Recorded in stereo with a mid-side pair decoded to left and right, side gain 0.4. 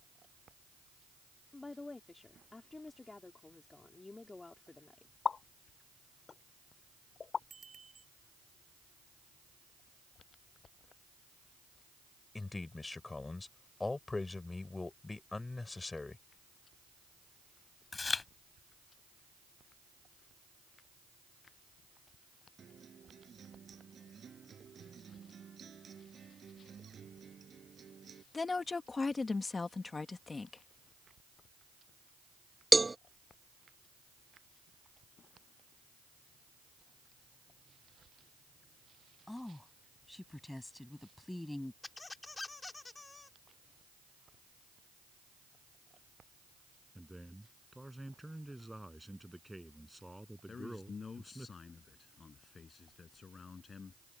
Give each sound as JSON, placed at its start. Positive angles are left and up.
{"t": 1.5, "sound": "a woman speaking", "azimuth_deg": 25}
{"t": 5.2, "sound": "a pop", "azimuth_deg": 45}
{"t": 7.5, "sound": "a bicycle bell", "azimuth_deg": -40}
{"t": 12.3, "sound": "a man speaking", "azimuth_deg": 25}
{"t": 17.9, "sound": "chewing", "azimuth_deg": 35}
{"t": 22.6, "sound": "a guitar", "azimuth_deg": -50}
{"t": 28.3, "sound": "a woman speaking", "azimuth_deg": 35}
{"t": 32.7, "sound": "a cowbell", "azimuth_deg": -20}
{"t": 39.3, "sound": "a woman speaking", "azimuth_deg": 15}
{"t": 41.8, "sound": "a squeak", "azimuth_deg": 25}
{"t": 47.0, "sound": "a man speaking", "azimuth_deg": -5}
{"t": 50.5, "sound": "a man speaking", "azimuth_deg": 40}